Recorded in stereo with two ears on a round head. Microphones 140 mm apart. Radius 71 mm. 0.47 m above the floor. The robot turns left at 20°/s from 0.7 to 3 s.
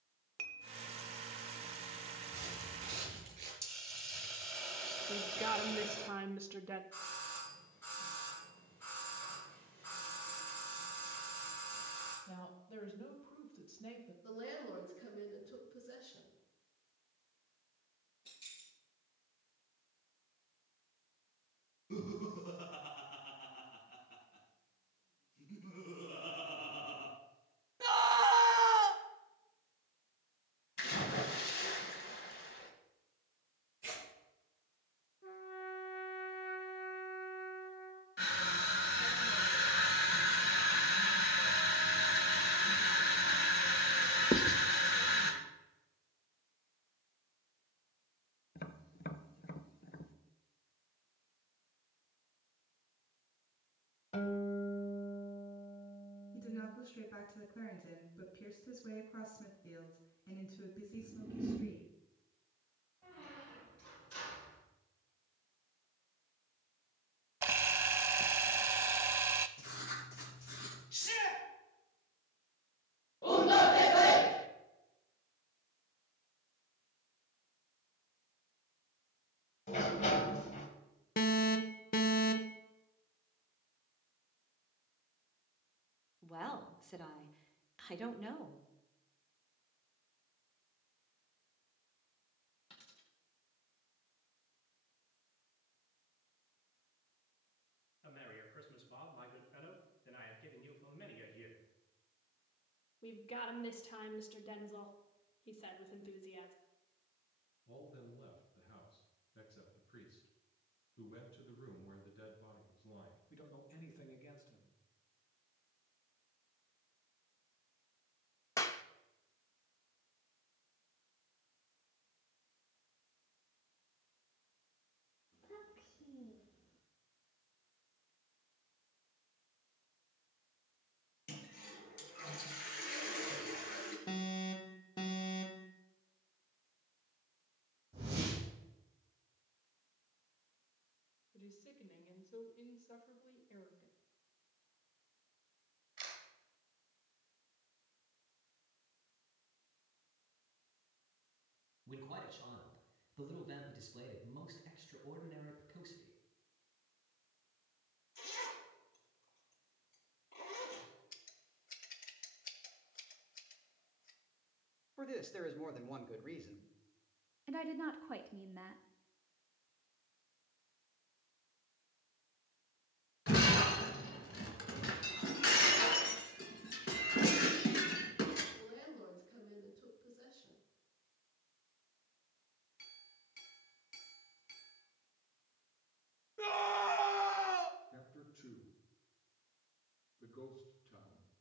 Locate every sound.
0.4 s dishes clattering: 45° right (ahead or behind), 0.8 m
2.3 s footsteps: 20° right (ahead or behind), 5 m; by 3.5 s 40° right (ahead or behind), 5 m
3.6 s a hiss: 5° left (ahead or behind), 1.7 m
5.1 s a woman speaking: 15° right (ahead or behind), 1.0 m
6.9 s a doorbell: 15° left (ahead or behind), 4 m
12.3 s a woman speaking: 35° left (ahead or behind), 2.5 m
14.2 s a woman speaking: 80° left, 5.5 m
18.2 s keys jangling: 30° left (ahead or behind), 5.5 m
21.9 s laughter: 60° left (ahead or behind), 5.5 m
27.8 s a scream: 25° right (ahead or behind), 1.3 m
30.8 s a splash: 75° left (ahead or behind), 2 m
33.8 s tearing paper: 20° right (ahead or behind), 7.5 m
35.2 s a trumpet: 75° left (ahead or behind), 1.1 m
38.2 s crushing: 75° left (ahead or behind), 2.5 m
44.3 s writing: 25° left (ahead or behind), 0.8 m
48.5 s tapping: 60° left (ahead or behind), 0.8 m
54.1 s a guitar: 40° left (ahead or behind), 1.5 m
56.3 s a woman speaking: 25° left (ahead or behind), 5 m
60.9 s a whoosh: 10° right (ahead or behind), 1.0 m
63.0 s a squeak: 10° left (ahead or behind), 7 m
67.4 s a camera shutter: 15° right (ahead or behind), 0.6 m
69.6 s writing: 75° left (ahead or behind), 6.5 m
70.9 s a shout: 65° left (ahead or behind), 3.5 m
73.2 s a shout: 25° left (ahead or behind), 0.9 m
79.7 s a sliding door: 45° left (ahead or behind), 1.5 m
81.2 s an alarm: 60° left (ahead or behind), 0.9 m
86.2 s a woman speaking: centre (ahead or behind), 1.3 m
92.7 s a dropped coin: 40° left (ahead or behind), 4.5 m
98.0 s a man speaking: 75° left (ahead or behind), 4.5 m
103.0 s a woman speaking: 40° left (ahead or behind), 1.6 m
107.7 s a man speaking: 75° left (ahead or behind), 4.5 m
113.3 s a man speaking: 60° left (ahead or behind), 3 m
118.6 s a clap: 20° left (ahead or behind), 0.7 m
125.3 s a child speaking: 70° left (ahead or behind), 4.5 m
131.3 s a toilet flushing: 60° left (ahead or behind), 2.5 m
134.1 s an alarm: 30° left (ahead or behind), 1.5 m
137.9 s a whoosh: 40° right (ahead or behind), 7.5 m
141.3 s a woman speaking: 50° left (ahead or behind), 2.5 m
146.0 s a camera shutter: 30° right (ahead or behind), 3 m
151.9 s a man speaking: 40° right (ahead or behind), 2.5 m
158.2 s a zipper: 80° left, 7 m
161.1 s scissors: 60° left (ahead or behind), 1.1 m
165.0 s a man speaking: 5° left (ahead or behind), 1.3 m
167.5 s a woman speaking: 10° right (ahead or behind), 0.8 m
173.3 s breaking glass: 75° left (ahead or behind), 2.5 m
178.5 s a woman speaking: 30° right (ahead or behind), 4 m
182.8 s a clink: 65° left (ahead or behind), 3 m
186.4 s a scream: 15° left (ahead or behind), 1.3 m
187.9 s a man speaking: 65° left (ahead or behind), 5.5 m